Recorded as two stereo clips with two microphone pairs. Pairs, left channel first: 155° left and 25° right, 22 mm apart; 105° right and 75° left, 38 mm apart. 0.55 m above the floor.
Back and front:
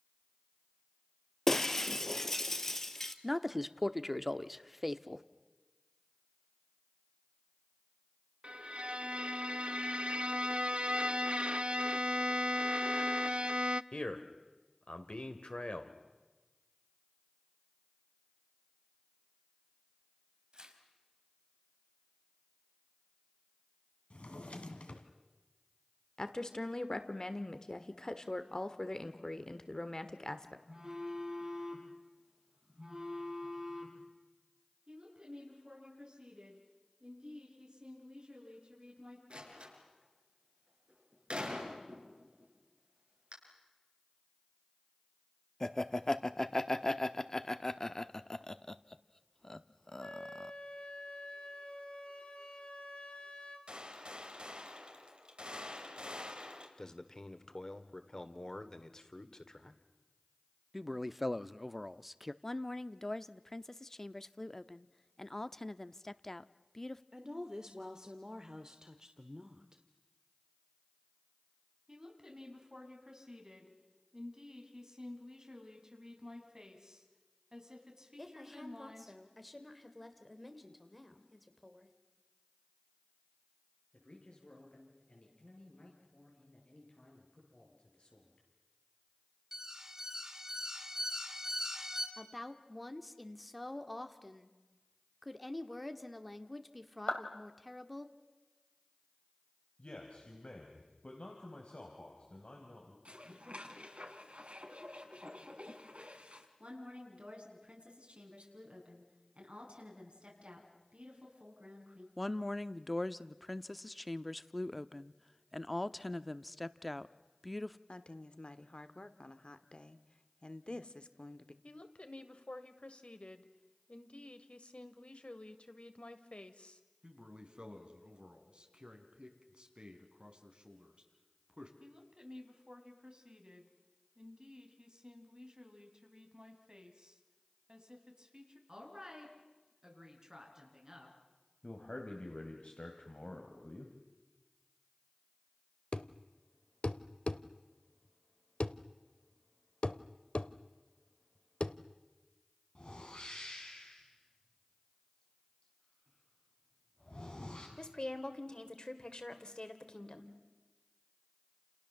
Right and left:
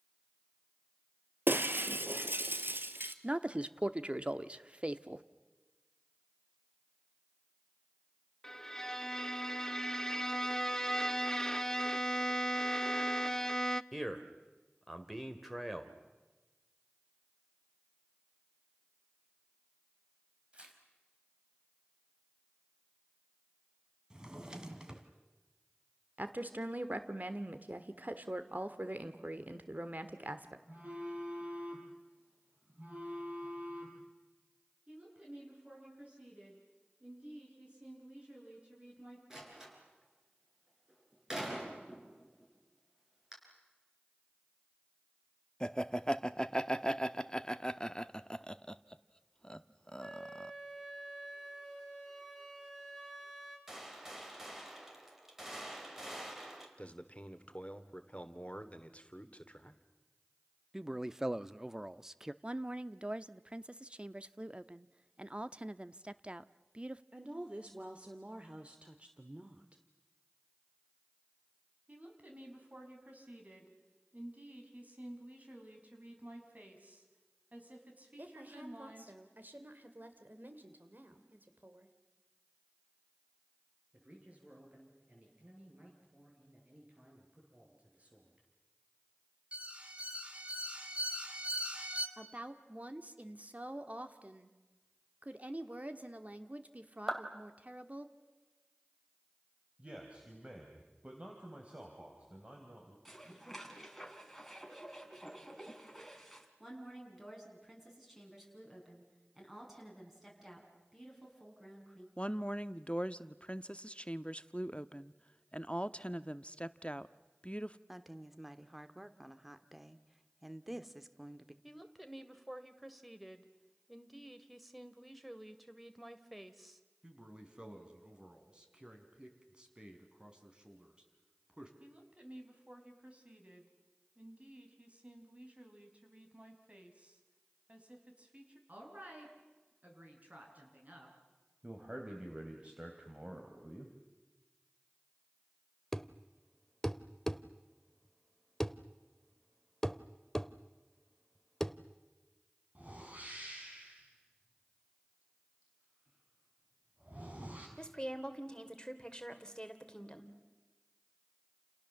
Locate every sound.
1.5 s breaking glass: 80° left, 1.3 m
3.2 s a man speaking: 45° left, 0.9 m
8.4 s a violin: 30° right, 0.5 m
13.9 s a man speaking: 165° left, 1.7 m
20.5 s tearing paper: 15° left, 3.5 m
24.1 s a drawer: 145° left, 2 m
26.2 s a woman speaking: 100° left, 1.4 m
30.7 s a phone buzzing: 35° left, 7.5 m
34.9 s a woman speaking: 20° left, 8 m
39.3 s a door slam: straight ahead, 7 m
45.6 s laughter: 160° right, 0.9 m
50.0 s a flute: 155° left, 5 m
53.7 s a gunshot: 5° right, 3.5 m
56.8 s a man speaking: 155° right, 2.0 m
60.7 s a man speaking: 30° left, 0.7 m
62.4 s a woman speaking: 95° left, 0.7 m
67.1 s a woman speaking: 25° left, 1.3 m
71.9 s a woman speaking: 30° left, 5.5 m
78.2 s a woman speaking: 60° left, 2.5 m
83.9 s a man speaking: 125° left, 9 m
89.5 s an alarm: 30° left, 2.5 m
92.2 s a woman speaking: 55° left, 1.7 m
97.1 s a clap: 165° left, 3 m
99.8 s a man speaking: 130° left, 4 m
103.0 s dishes clattering: 20° right, 3 m
106.6 s a woman speaking: 10° right, 6.5 m
112.2 s a woman speaking: 115° right, 0.7 m
117.9 s a woman speaking: 160° left, 1.4 m
121.6 s a woman speaking: 165° left, 2 m
127.0 s a man speaking: 10° left, 4 m
131.8 s a woman speaking: 20° left, 4 m
138.7 s a woman speaking: 35° left, 7 m
141.6 s a man speaking: 135° left, 2.5 m
145.9 s a thud: straight behind, 0.8 m
152.8 s a whoosh: 120° left, 5.5 m
157.8 s a woman speaking: 170° right, 2.5 m